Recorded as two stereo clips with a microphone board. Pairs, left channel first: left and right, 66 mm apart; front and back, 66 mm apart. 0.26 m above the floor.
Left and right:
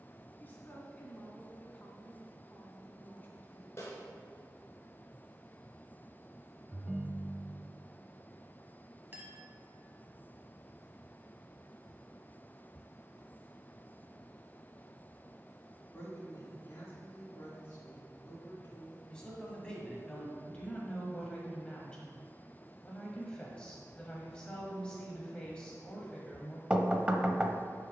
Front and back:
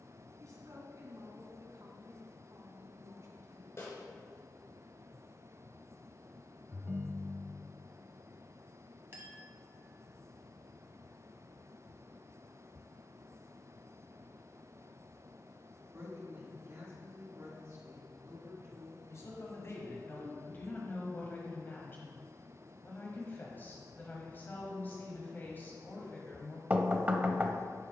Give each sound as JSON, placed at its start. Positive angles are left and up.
{"t": 0.4, "sound": "a woman speaking", "azimuth_deg": 150, "distance_m": 2.0}
{"t": 3.8, "sound": "a snare drum", "azimuth_deg": 40, "distance_m": 3.0}
{"t": 6.7, "sound": "a ringtone", "azimuth_deg": -145, "distance_m": 0.6}
{"t": 9.1, "sound": "a clink", "azimuth_deg": -135, "distance_m": 1.5}
{"t": 15.9, "sound": "a woman speaking", "azimuth_deg": 150, "distance_m": 2.5}
{"t": 19.1, "sound": "a man speaking", "azimuth_deg": 15, "distance_m": 1.7}
{"t": 20.4, "sound": "a woman speaking", "azimuth_deg": 25, "distance_m": 1.5}
{"t": 26.7, "sound": "knocking", "azimuth_deg": -140, "distance_m": 0.7}